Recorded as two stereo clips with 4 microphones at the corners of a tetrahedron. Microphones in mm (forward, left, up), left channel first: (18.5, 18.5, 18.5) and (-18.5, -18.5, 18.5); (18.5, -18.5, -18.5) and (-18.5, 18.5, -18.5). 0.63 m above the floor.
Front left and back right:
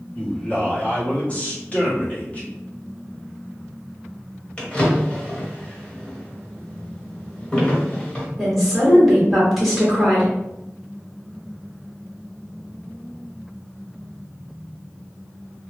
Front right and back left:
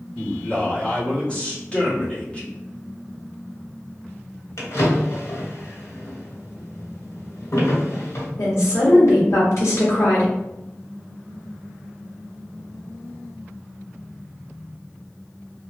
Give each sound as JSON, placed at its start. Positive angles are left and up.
{"t": 0.1, "sound": "a man speaking", "azimuth_deg": 5, "distance_m": 1.4}
{"t": 4.6, "sound": "a drawer", "azimuth_deg": -25, "distance_m": 1.2}
{"t": 8.4, "sound": "a woman speaking", "azimuth_deg": -50, "distance_m": 1.8}